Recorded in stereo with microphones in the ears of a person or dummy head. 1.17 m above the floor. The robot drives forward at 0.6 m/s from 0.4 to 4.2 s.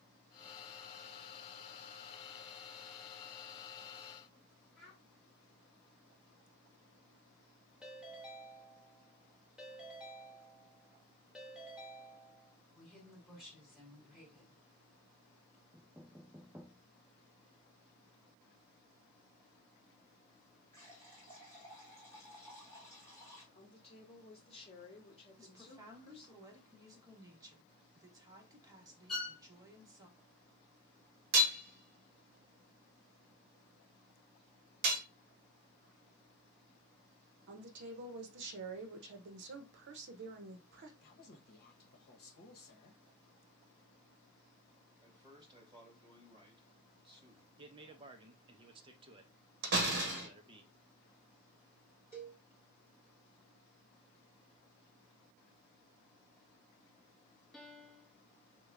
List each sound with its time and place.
4.8 s a child speaking: centre (ahead or behind), 2 m
7.8 s a ringtone: 5° right (ahead or behind), 1.1 m
12.7 s a woman speaking: 5° right (ahead or behind), 3 m
15.7 s knocking: 10° right (ahead or behind), 1.1 m
20.7 s a running tap: 20° left (ahead or behind), 3 m
23.6 s a woman speaking: 30° left (ahead or behind), 1.2 m
25.4 s a woman speaking: 20° right (ahead or behind), 1.2 m
29.1 s a violin: 5° left (ahead or behind), 2.5 m
31.3 s hammering: 55° right (ahead or behind), 0.9 m
37.5 s a woman speaking: 55° right (ahead or behind), 0.8 m
41.0 s a woman speaking: 50° left (ahead or behind), 1.2 m
45.0 s a man speaking: 30° right (ahead or behind), 2.5 m
47.6 s a man speaking: 30° right (ahead or behind), 0.5 m
49.6 s a door slam: 55° right (ahead or behind), 0.9 m
52.1 s a cowbell: 10° right (ahead or behind), 1.3 m
57.5 s a piano: centre (ahead or behind), 0.7 m